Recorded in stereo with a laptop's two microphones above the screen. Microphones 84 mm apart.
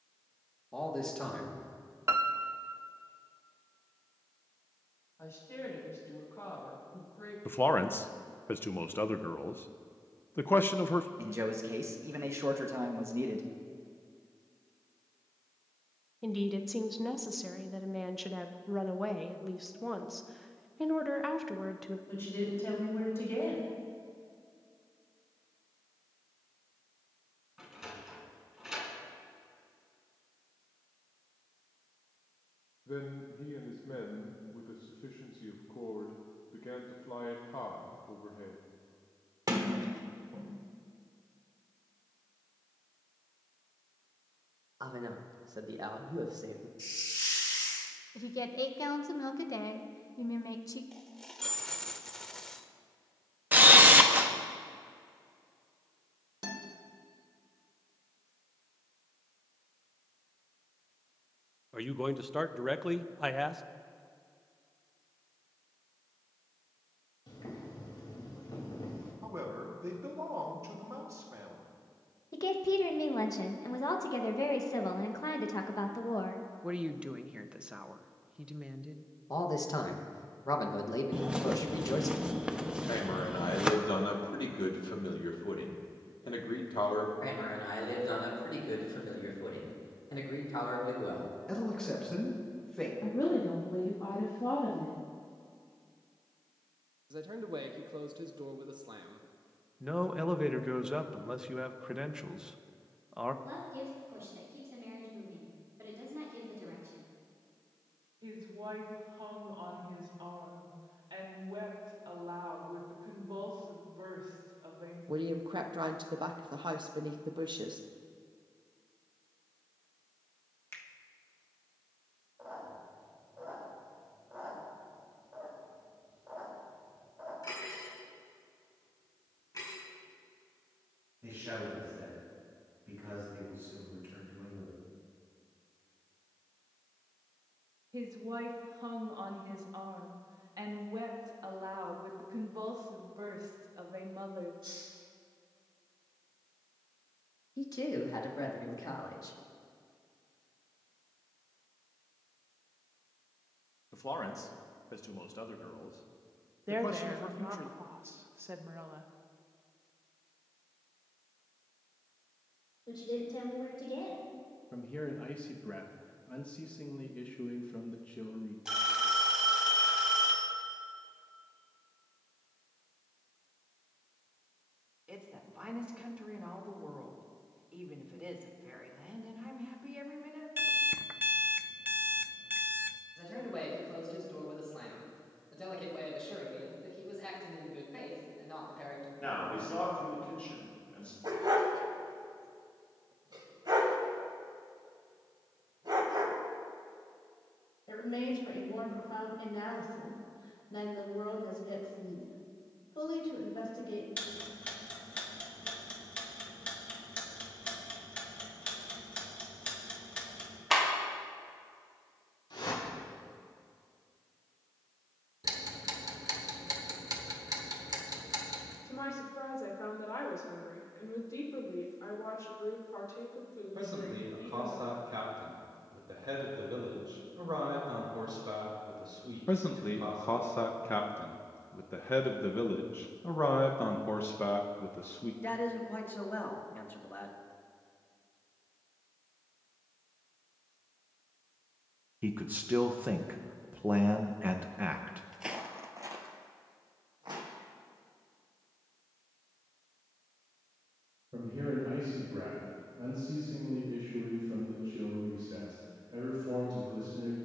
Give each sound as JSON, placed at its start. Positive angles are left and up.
{"t": 0.7, "sound": "a man speaking", "side_deg": 10, "distance_m": 1.6}
{"t": 2.1, "sound": "a piano", "side_deg": -35, "distance_m": 0.8}
{"t": 5.2, "sound": "a woman speaking", "side_deg": 35, "distance_m": 5.5}
{"t": 7.5, "sound": "a man speaking", "side_deg": 25, "distance_m": 0.5}
{"t": 11.2, "sound": "a man speaking", "side_deg": -35, "distance_m": 1.1}
{"t": 16.2, "sound": "a woman speaking", "side_deg": 0, "distance_m": 0.6}
{"t": 22.1, "sound": "a woman speaking", "side_deg": 35, "distance_m": 3.5}
{"t": 27.6, "sound": "a sliding door", "side_deg": -5, "distance_m": 4.0}
{"t": 32.9, "sound": "a man speaking", "side_deg": 60, "distance_m": 0.9}
{"t": 39.5, "sound": "a sliding door", "side_deg": -50, "distance_m": 1.2}
{"t": 44.8, "sound": "a man speaking", "side_deg": -55, "distance_m": 0.9}
{"t": 46.8, "sound": "a hiss", "side_deg": 60, "distance_m": 1.8}
{"t": 48.1, "sound": "a woman speaking", "side_deg": 45, "distance_m": 0.8}
{"t": 50.9, "sound": "a dropped coin", "side_deg": 10, "distance_m": 1.0}
{"t": 53.5, "sound": "a camera shutter", "side_deg": -25, "distance_m": 1.0}
{"t": 56.4, "sound": "a guitar", "side_deg": -65, "distance_m": 1.9}
{"t": 61.7, "sound": "a man speaking", "side_deg": -5, "distance_m": 0.5}
{"t": 67.3, "sound": "boiling", "side_deg": 75, "distance_m": 3.0}
{"t": 69.2, "sound": "a man speaking", "side_deg": -40, "distance_m": 1.4}
{"t": 72.3, "sound": "a woman speaking", "side_deg": 50, "distance_m": 1.0}
{"t": 76.6, "sound": "a woman speaking", "side_deg": -10, "distance_m": 0.8}
{"t": 79.3, "sound": "a man speaking", "side_deg": 50, "distance_m": 1.0}
{"t": 81.1, "sound": "a bird", "side_deg": -10, "distance_m": 0.9}
{"t": 82.9, "sound": "a man speaking", "side_deg": 80, "distance_m": 1.7}
{"t": 87.2, "sound": "a man speaking", "side_deg": 65, "distance_m": 3.5}
{"t": 91.5, "sound": "a man speaking", "side_deg": 10, "distance_m": 1.3}
{"t": 93.0, "sound": "a woman speaking", "side_deg": 45, "distance_m": 1.8}
{"t": 97.1, "sound": "a man speaking", "side_deg": -65, "distance_m": 0.9}
{"t": 99.8, "sound": "a man speaking", "side_deg": -10, "distance_m": 0.9}
{"t": 103.4, "sound": "a woman speaking", "side_deg": -40, "distance_m": 3.0}
{"t": 108.2, "sound": "a woman speaking", "side_deg": -75, "distance_m": 3.0}
{"t": 115.1, "sound": "a woman speaking", "side_deg": -70, "distance_m": 0.8}
{"t": 120.7, "sound": "a finger snap", "side_deg": 30, "distance_m": 1.2}
{"t": 122.4, "sound": "a squeak", "side_deg": -25, "distance_m": 3.0}
{"t": 127.4, "sound": "cutlery clinking", "side_deg": 50, "distance_m": 5.0}
{"t": 131.2, "sound": "a man speaking", "side_deg": -30, "distance_m": 6.0}
{"t": 137.9, "sound": "a woman speaking", "side_deg": -55, "distance_m": 1.8}
{"t": 144.6, "sound": "a hiss", "side_deg": -80, "distance_m": 2.5}
{"t": 147.6, "sound": "a woman speaking", "side_deg": 50, "distance_m": 2.0}
{"t": 153.9, "sound": "a man speaking", "side_deg": 45, "distance_m": 1.1}
{"t": 156.7, "sound": "a woman speaking", "side_deg": -30, "distance_m": 1.0}
{"t": 162.9, "sound": "a woman speaking", "side_deg": 65, "distance_m": 4.0}
{"t": 164.7, "sound": "a man speaking", "side_deg": 15, "distance_m": 1.2}
{"t": 168.7, "sound": "a phone ringing", "side_deg": -5, "distance_m": 5.0}
{"t": 175.1, "sound": "a woman speaking", "side_deg": -15, "distance_m": 2.5}
{"t": 180.6, "sound": "an alarm clock", "side_deg": -25, "distance_m": 0.5}
{"t": 183.2, "sound": "a man speaking", "side_deg": 10, "distance_m": 4.5}
{"t": 189.2, "sound": "a man speaking", "side_deg": 15, "distance_m": 4.5}
{"t": 191.2, "sound": "a dog barking", "side_deg": -60, "distance_m": 1.8}
{"t": 197.9, "sound": "a woman speaking", "side_deg": 75, "distance_m": 5.0}
{"t": 204.2, "sound": "ticking", "side_deg": 15, "distance_m": 1.6}
{"t": 210.7, "sound": "a clap", "side_deg": 0, "distance_m": 1.8}
{"t": 212.5, "sound": "a whoosh", "side_deg": 80, "distance_m": 5.5}
{"t": 215.4, "sound": "ticking", "side_deg": -55, "distance_m": 1.3}
{"t": 218.8, "sound": "a woman speaking", "side_deg": 45, "distance_m": 4.0}
{"t": 223.8, "sound": "a man speaking", "side_deg": -65, "distance_m": 4.5}
{"t": 229.5, "sound": "a man speaking", "side_deg": 30, "distance_m": 0.8}
{"t": 235.4, "sound": "a man speaking", "side_deg": 25, "distance_m": 1.8}
{"t": 242.2, "sound": "a man speaking", "side_deg": -25, "distance_m": 0.7}
{"t": 245.3, "sound": "footsteps", "side_deg": -5, "distance_m": 1.0}
{"t": 251.3, "sound": "a man speaking", "side_deg": -85, "distance_m": 4.5}